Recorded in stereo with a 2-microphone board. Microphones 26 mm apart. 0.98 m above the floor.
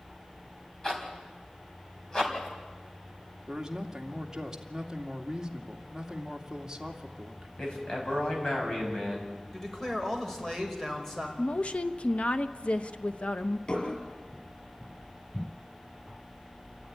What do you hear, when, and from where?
0.8 s a zipper: 25° left (ahead or behind), 4 m
3.5 s a man speaking: 20° right (ahead or behind), 2 m
7.6 s a man speaking: 35° left (ahead or behind), 6.5 m
9.5 s a man speaking: 10° left (ahead or behind), 5 m
11.4 s a woman speaking: 50° left (ahead or behind), 1.0 m
13.7 s dishes clattering: 30° left (ahead or behind), 5 m